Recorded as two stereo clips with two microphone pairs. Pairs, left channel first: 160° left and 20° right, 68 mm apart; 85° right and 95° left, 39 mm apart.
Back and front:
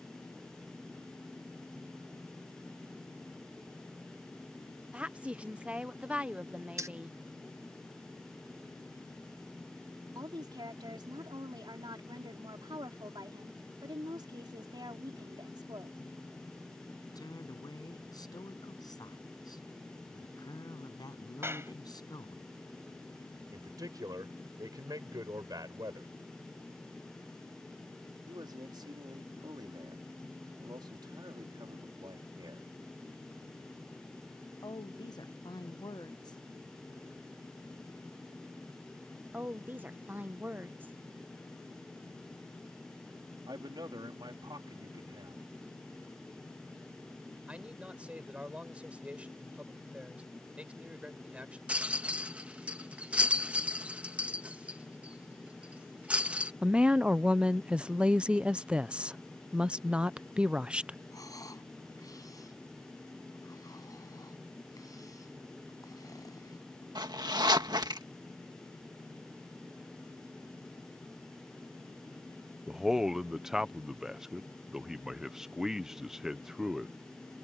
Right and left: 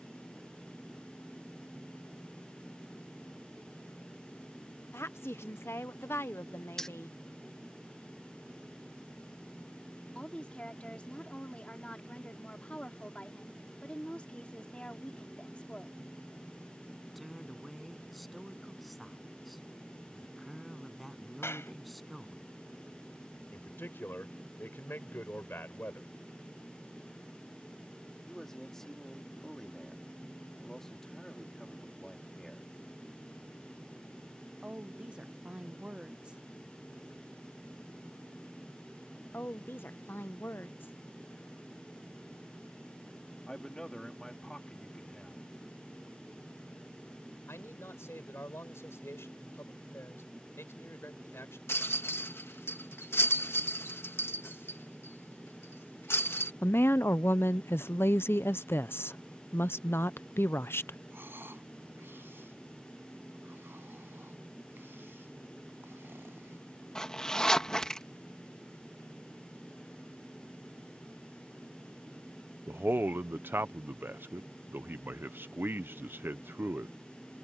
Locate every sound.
4.9 s a woman speaking: 90° right
6.8 s keys jangling: 10° right
10.2 s a woman speaking: 20° right
17.1 s a woman speaking: 170° right
21.4 s a clap: 75° right
23.5 s a man speaking: 50° right
28.3 s a man speaking: 5° right
34.6 s a woman speaking: 165° left
39.3 s a woman speaking: 80° right
43.5 s a man speaking: 10° right
47.5 s a man speaking: 90° right
51.7 s a rattle: 90° right
56.6 s a woman speaking: 95° right
61.1 s breathing: 125° left
67.0 s a zipper: 10° right
72.7 s a man speaking: 65° left